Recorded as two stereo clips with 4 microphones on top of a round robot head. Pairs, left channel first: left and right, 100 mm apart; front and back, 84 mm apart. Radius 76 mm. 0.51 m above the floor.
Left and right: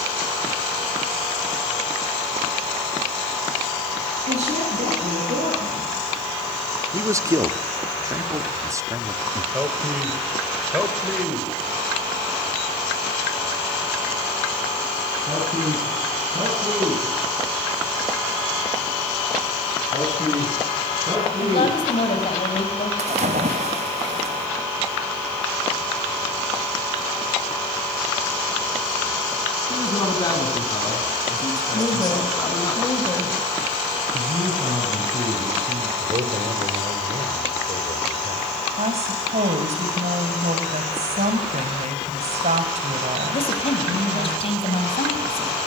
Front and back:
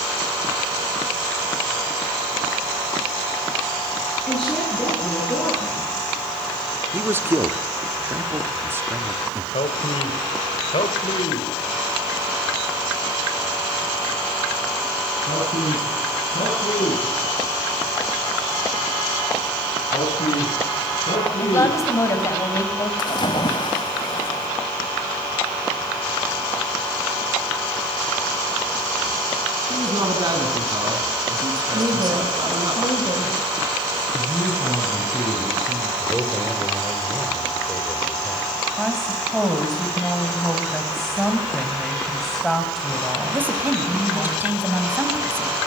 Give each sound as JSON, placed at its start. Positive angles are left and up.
{"t": 4.3, "sound": "a woman speaking", "azimuth_deg": -85, "distance_m": 9.0}
{"t": 6.9, "sound": "a man speaking", "azimuth_deg": -130, "distance_m": 1.0}
{"t": 9.5, "sound": "a man speaking", "azimuth_deg": -10, "distance_m": 2.5}
{"t": 15.3, "sound": "a man speaking", "azimuth_deg": -30, "distance_m": 6.5}
{"t": 19.9, "sound": "a man speaking", "azimuth_deg": -30, "distance_m": 9.5}
{"t": 21.4, "sound": "a woman speaking", "azimuth_deg": 55, "distance_m": 4.0}
{"t": 23.0, "sound": "a splash", "azimuth_deg": -55, "distance_m": 0.8}
{"t": 29.7, "sound": "a man speaking", "azimuth_deg": 140, "distance_m": 4.5}
{"t": 31.7, "sound": "a woman speaking", "azimuth_deg": 150, "distance_m": 4.0}
{"t": 34.1, "sound": "a man speaking", "azimuth_deg": -120, "distance_m": 5.5}
{"t": 36.0, "sound": "a man speaking", "azimuth_deg": -90, "distance_m": 2.5}
{"t": 38.8, "sound": "a woman speaking", "azimuth_deg": -90, "distance_m": 3.0}
{"t": 43.3, "sound": "a woman speaking", "azimuth_deg": 115, "distance_m": 3.5}